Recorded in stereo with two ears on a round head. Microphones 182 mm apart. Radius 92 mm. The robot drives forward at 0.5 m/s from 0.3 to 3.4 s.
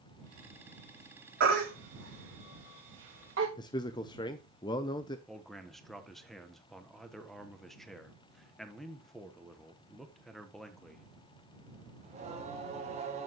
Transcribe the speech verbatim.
His physical strength, well known to... Old Grannis dropped his hands upon either arm of his chair, and leaning forward a little, looked at her blankly.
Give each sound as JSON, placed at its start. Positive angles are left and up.
{"t": 1.4, "sound": "a baby crying", "side_deg": -50, "distance_m": 3.0}
{"t": 3.6, "sound": "a man speaking", "side_deg": 20, "distance_m": 0.5}
{"t": 5.3, "sound": "a man speaking", "side_deg": 0, "distance_m": 1.2}
{"t": 12.0, "sound": "singing", "side_deg": -35, "distance_m": 1.4}